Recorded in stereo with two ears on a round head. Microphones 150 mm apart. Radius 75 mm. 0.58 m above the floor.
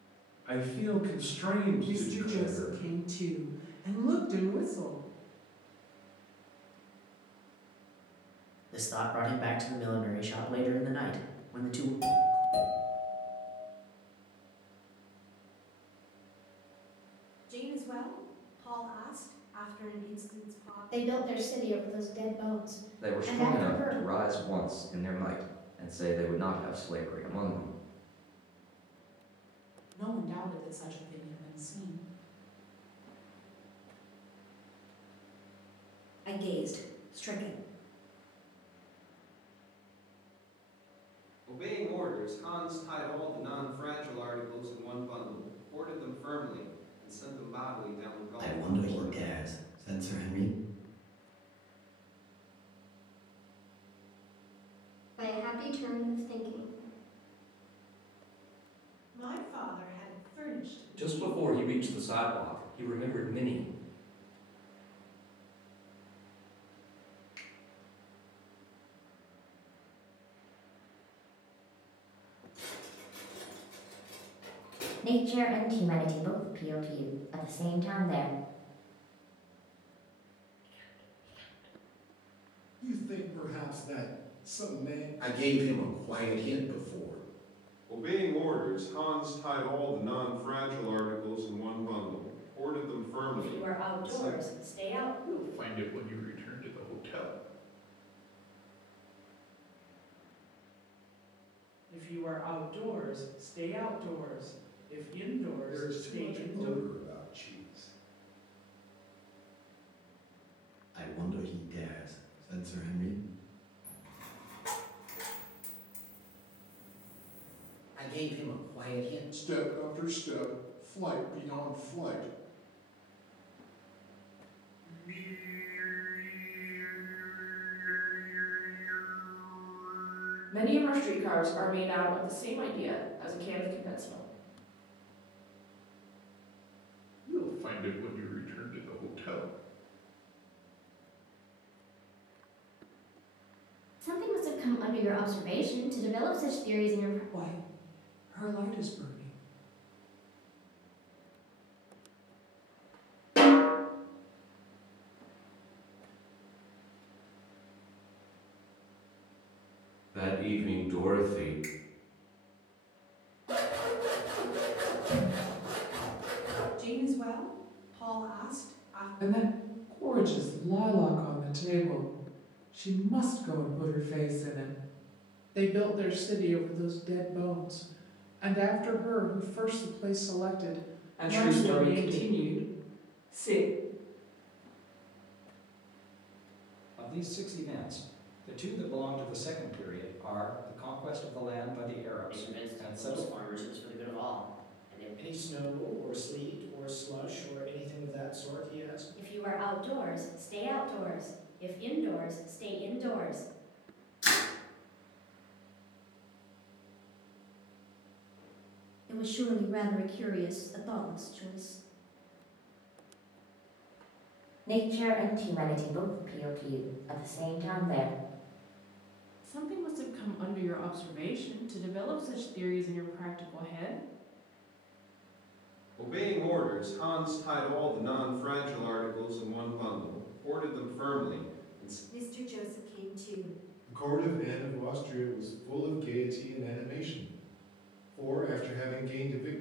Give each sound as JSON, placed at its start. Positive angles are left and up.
{"t": 0.5, "sound": "a man speaking", "side_deg": 55, "distance_m": 1.6}
{"t": 1.9, "sound": "a woman speaking", "side_deg": -20, "distance_m": 0.7}
{"t": 8.7, "sound": "a man speaking", "side_deg": 0, "distance_m": 0.6}
{"t": 12.0, "sound": "a doorbell", "side_deg": 20, "distance_m": 1.2}
{"t": 17.5, "sound": "a woman speaking", "side_deg": 15, "distance_m": 1.0}
{"t": 20.9, "sound": "a woman speaking", "side_deg": 40, "distance_m": 1.4}
{"t": 23.0, "sound": "a man speaking", "side_deg": -5, "distance_m": 0.6}
{"t": 29.9, "sound": "a woman speaking", "side_deg": 5, "distance_m": 0.9}
{"t": 36.2, "sound": "a woman speaking", "side_deg": 40, "distance_m": 0.8}
{"t": 41.5, "sound": "a man speaking", "side_deg": 0, "distance_m": 1.4}
{"t": 48.4, "sound": "a man speaking", "side_deg": -40, "distance_m": 1.0}
{"t": 55.2, "sound": "a woman speaking", "side_deg": 50, "distance_m": 1.7}
{"t": 59.1, "sound": "a woman speaking", "side_deg": -25, "distance_m": 1.0}
{"t": 61.0, "sound": "a man speaking", "side_deg": -35, "distance_m": 1.1}
{"t": 67.4, "sound": "a finger snap", "side_deg": 25, "distance_m": 0.7}
{"t": 72.5, "sound": "a drawer", "side_deg": 80, "distance_m": 1.7}
{"t": 75.0, "sound": "a woman speaking", "side_deg": 5, "distance_m": 0.6}
{"t": 80.6, "sound": "whispering", "side_deg": 15, "distance_m": 1.2}
{"t": 82.8, "sound": "a man speaking", "side_deg": 50, "distance_m": 1.0}
{"t": 85.2, "sound": "a man speaking", "side_deg": 20, "distance_m": 0.9}
{"t": 87.9, "sound": "a man speaking", "side_deg": -10, "distance_m": 1.3}
{"t": 93.3, "sound": "a woman speaking", "side_deg": 35, "distance_m": 1.9}
{"t": 95.2, "sound": "a man speaking", "side_deg": 55, "distance_m": 1.7}
{"t": 101.9, "sound": "a woman speaking", "side_deg": -25, "distance_m": 1.0}
{"t": 105.7, "sound": "a man speaking", "side_deg": -30, "distance_m": 1.2}
{"t": 110.9, "sound": "a man speaking", "side_deg": 35, "distance_m": 1.5}
{"t": 113.8, "sound": "a dropped coin", "side_deg": 60, "distance_m": 1.6}
{"t": 118.0, "sound": "a man speaking", "side_deg": 15, "distance_m": 1.0}
{"t": 119.3, "sound": "a woman speaking", "side_deg": 30, "distance_m": 0.7}
{"t": 124.8, "sound": "singing", "side_deg": 20, "distance_m": 0.7}
{"t": 130.5, "sound": "a woman speaking", "side_deg": 25, "distance_m": 1.3}
{"t": 137.3, "sound": "a man speaking", "side_deg": -20, "distance_m": 0.7}
{"t": 144.0, "sound": "a woman speaking", "side_deg": -50, "distance_m": 1.0}
{"t": 147.3, "sound": "a woman speaking", "side_deg": 20, "distance_m": 1.0}
{"t": 153.4, "sound": "a snare drum", "side_deg": 65, "distance_m": 1.5}
{"t": 160.1, "sound": "a man speaking", "side_deg": -15, "distance_m": 1.3}
{"t": 161.6, "sound": "a finger snap", "side_deg": 65, "distance_m": 2.0}
{"t": 163.5, "sound": "scissors", "side_deg": -30, "distance_m": 1.0}
{"t": 166.8, "sound": "a woman speaking", "side_deg": -5, "distance_m": 1.1}
{"t": 169.2, "sound": "a woman speaking", "side_deg": 25, "distance_m": 1.3}
{"t": 175.6, "sound": "a woman speaking", "side_deg": -40, "distance_m": 0.7}
{"t": 181.2, "sound": "a woman speaking", "side_deg": 50, "distance_m": 1.5}
{"t": 187.0, "sound": "a man speaking", "side_deg": -5, "distance_m": 0.8}
{"t": 192.3, "sound": "a man speaking", "side_deg": 50, "distance_m": 1.6}
{"t": 195.2, "sound": "a man speaking", "side_deg": -35, "distance_m": 1.0}
{"t": 199.2, "sound": "a woman speaking", "side_deg": 50, "distance_m": 1.4}
{"t": 204.2, "sound": "crushing", "side_deg": 85, "distance_m": 1.9}
{"t": 209.1, "sound": "a woman speaking", "side_deg": -5, "distance_m": 0.6}
{"t": 214.7, "sound": "a woman speaking", "side_deg": 15, "distance_m": 1.1}
{"t": 219.4, "sound": "a woman speaking", "side_deg": 0, "distance_m": 0.7}
{"t": 226.0, "sound": "a man speaking", "side_deg": 55, "distance_m": 1.9}
{"t": 232.1, "sound": "a woman speaking", "side_deg": 25, "distance_m": 1.1}
{"t": 233.9, "sound": "a man speaking", "side_deg": 35, "distance_m": 1.5}